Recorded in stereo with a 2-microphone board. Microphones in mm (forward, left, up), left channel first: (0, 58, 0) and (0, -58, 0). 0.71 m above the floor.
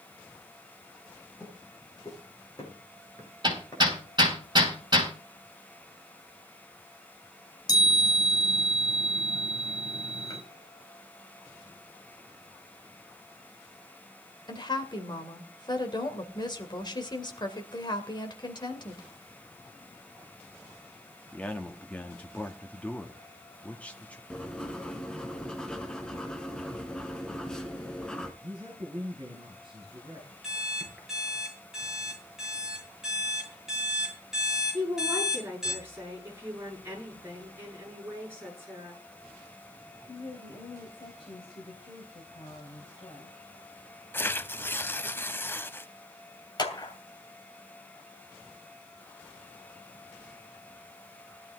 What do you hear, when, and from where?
1.4 s footsteps: 35° left (ahead or behind), 8.5 m
3.4 s hammering: 40° right (ahead or behind), 3.5 m
7.7 s a chime: 35° left (ahead or behind), 4 m
14.5 s a woman speaking: 40° left (ahead or behind), 2.5 m
21.3 s a man speaking: 10° left (ahead or behind), 1.6 m
24.3 s writing: 5° left (ahead or behind), 1.8 m
28.4 s a man speaking: 45° right (ahead or behind), 5 m
30.4 s an alarm clock: 5° right (ahead or behind), 6.5 m
34.7 s a woman speaking: 20° right (ahead or behind), 9.5 m
40.1 s a woman speaking: 50° left (ahead or behind), 3 m
44.1 s tearing paper: 20° left (ahead or behind), 0.5 m
46.6 s a clap: 40° left (ahead or behind), 2.5 m